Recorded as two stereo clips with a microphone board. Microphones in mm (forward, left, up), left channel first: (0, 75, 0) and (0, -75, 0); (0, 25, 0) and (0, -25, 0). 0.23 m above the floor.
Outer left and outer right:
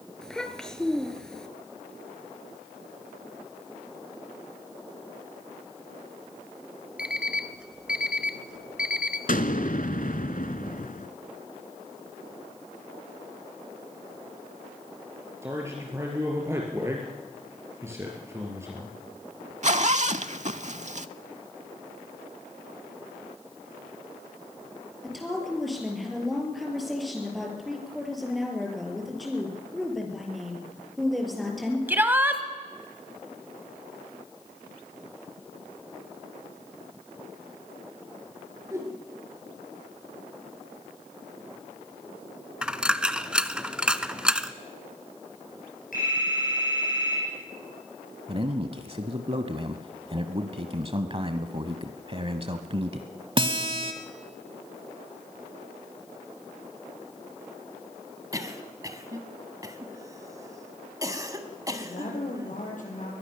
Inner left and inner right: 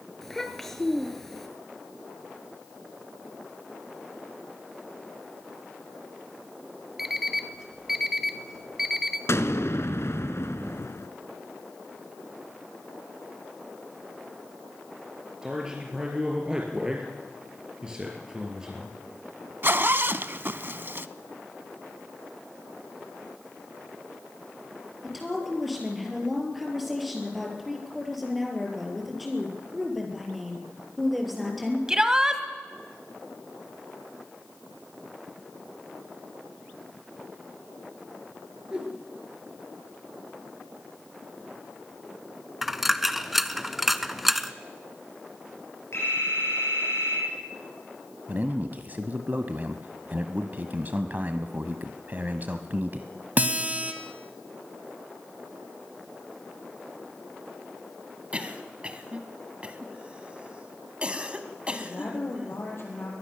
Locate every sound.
0.2 s a child speaking: 5° left (ahead or behind), 2 m
7.0 s an alarm clock: 5° right (ahead or behind), 1.2 m
9.3 s an explosion: 70° left (ahead or behind), 1.3 m
15.4 s a man speaking: 15° right (ahead or behind), 4 m
19.6 s a zipper: 50° right (ahead or behind), 0.6 m
25.0 s a woman speaking: centre (ahead or behind), 5.5 m
31.9 s a shout: 15° right (ahead or behind), 1.6 m
38.7 s a whoosh: 20° right (ahead or behind), 4.5 m
42.6 s a dropped coin: 5° right (ahead or behind), 0.8 m
45.9 s a phone ringing: 65° left (ahead or behind), 6.5 m
48.3 s a man speaking: 40° right (ahead or behind), 1.2 m
53.4 s a guitar: 35° right (ahead or behind), 1.7 m
58.3 s a cough: 25° right (ahead or behind), 1.9 m
61.7 s a woman speaking: 55° left (ahead or behind), 7 m